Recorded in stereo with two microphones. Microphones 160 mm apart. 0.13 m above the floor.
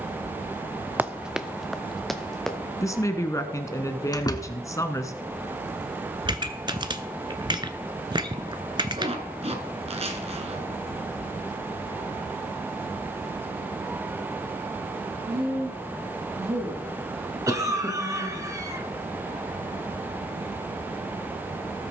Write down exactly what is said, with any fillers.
This may be reckoned an advantage in some respects.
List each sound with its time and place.
1.0 s running footsteps: 10° right (ahead or behind), 0.5 m; by 2.6 s 5° left (ahead or behind), 1.7 m
2.8 s a woman speaking: 20° left (ahead or behind), 1.1 m
4.1 s a door slam: 25° left (ahead or behind), 0.8 m
6.2 s a pop: 30° right (ahead or behind), 0.8 m
9.0 s a zipper: 40° right (ahead or behind), 1.5 m
15.3 s a woman speaking: 45° right (ahead or behind), 7 m
17.5 s a cough: 20° right (ahead or behind), 1.7 m